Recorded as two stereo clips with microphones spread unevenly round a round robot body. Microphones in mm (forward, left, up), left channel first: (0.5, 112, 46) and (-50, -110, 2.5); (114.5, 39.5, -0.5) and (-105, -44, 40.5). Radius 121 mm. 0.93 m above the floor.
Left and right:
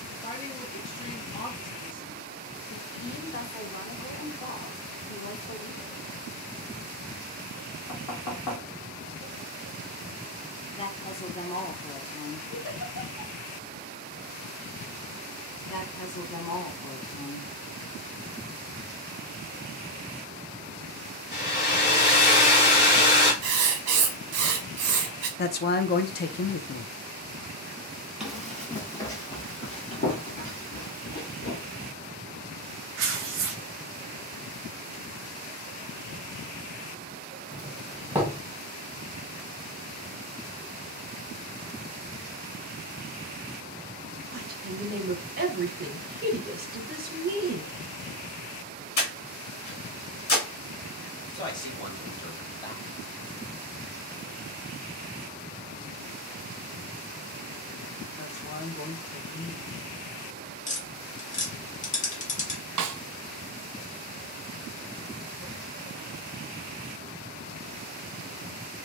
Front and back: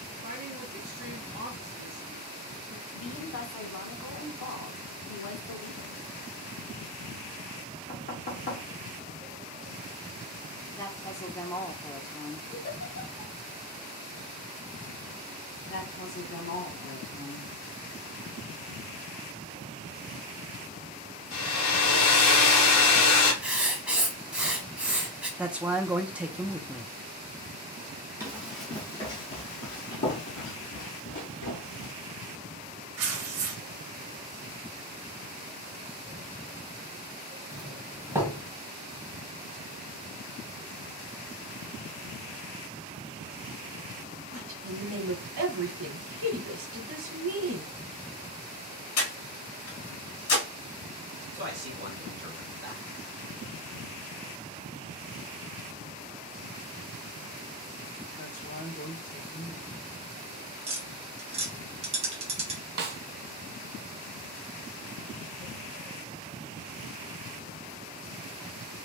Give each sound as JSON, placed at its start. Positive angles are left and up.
{"t": 0.2, "sound": "a woman speaking", "azimuth_deg": 150, "distance_m": 0.9}
{"t": 2.9, "sound": "a woman speaking", "azimuth_deg": 25, "distance_m": 0.9}
{"t": 7.9, "sound": "knocking", "azimuth_deg": 65, "distance_m": 1.3}
{"t": 10.7, "sound": "a woman speaking", "azimuth_deg": 25, "distance_m": 0.7}
{"t": 12.5, "sound": "a giggle", "azimuth_deg": 60, "distance_m": 1.9}
{"t": 15.7, "sound": "a woman speaking", "azimuth_deg": 60, "distance_m": 2.0}
{"t": 21.3, "sound": "a hair dryer", "azimuth_deg": 25, "distance_m": 1.4}
{"t": 23.4, "sound": "writing", "azimuth_deg": -85, "distance_m": 0.7}
{"t": 25.4, "sound": "a man speaking", "azimuth_deg": 105, "distance_m": 0.5}
{"t": 28.2, "sound": "running footsteps", "azimuth_deg": 155, "distance_m": 1.0}
{"t": 33.0, "sound": "tearing paper", "azimuth_deg": -125, "distance_m": 0.7}
{"t": 37.5, "sound": "a doorbell", "azimuth_deg": -75, "distance_m": 1.0}
{"t": 44.3, "sound": "a woman speaking", "azimuth_deg": -130, "distance_m": 1.0}
{"t": 49.0, "sound": "breathing", "azimuth_deg": 50, "distance_m": 1.8}
{"t": 51.3, "sound": "a man speaking", "azimuth_deg": 150, "distance_m": 1.5}
{"t": 58.2, "sound": "a man speaking", "azimuth_deg": 40, "distance_m": 1.2}
{"t": 60.7, "sound": "tapping", "azimuth_deg": 135, "distance_m": 1.1}
{"t": 62.8, "sound": "a snare drum", "azimuth_deg": -115, "distance_m": 0.5}